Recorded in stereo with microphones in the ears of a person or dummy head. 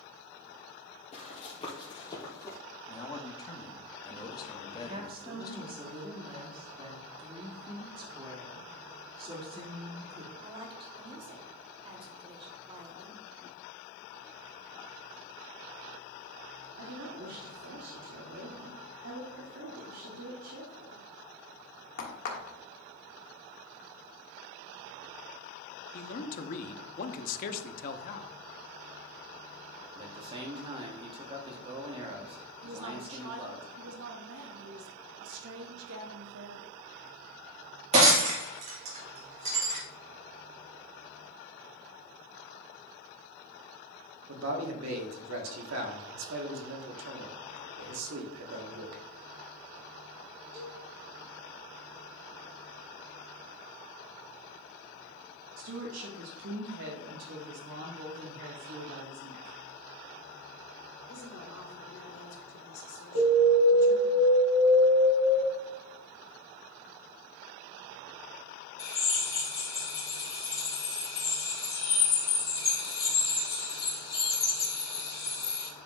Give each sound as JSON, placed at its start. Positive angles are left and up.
{"t": 1.1, "sound": "running footsteps", "side_deg": 40, "distance_m": 2.5}
{"t": 2.9, "sound": "a man speaking", "side_deg": 25, "distance_m": 1.5}
{"t": 4.7, "sound": "a woman speaking", "side_deg": -25, "distance_m": 1.9}
{"t": 10.4, "sound": "a woman speaking", "side_deg": -30, "distance_m": 1.4}
{"t": 16.8, "sound": "a woman speaking", "side_deg": -75, "distance_m": 1.5}
{"t": 22.0, "sound": "a crack", "side_deg": 65, "distance_m": 1.9}
{"t": 25.9, "sound": "a man speaking", "side_deg": 45, "distance_m": 0.8}
{"t": 29.9, "sound": "a man speaking", "side_deg": -30, "distance_m": 1.3}
{"t": 32.6, "sound": "a woman speaking", "side_deg": -75, "distance_m": 1.2}
{"t": 37.9, "sound": "breaking glass", "side_deg": -40, "distance_m": 1.8}
{"t": 44.3, "sound": "a man speaking", "side_deg": -90, "distance_m": 1.6}
{"t": 50.5, "sound": "a cowbell", "side_deg": -55, "distance_m": 3.5}
{"t": 55.6, "sound": "a woman speaking", "side_deg": -75, "distance_m": 1.5}
{"t": 61.1, "sound": "a woman speaking", "side_deg": 85, "distance_m": 3.5}
{"t": 63.1, "sound": "an alarm", "side_deg": -80, "distance_m": 4.0}
{"t": 68.8, "sound": "a drill", "side_deg": 20, "distance_m": 3.0}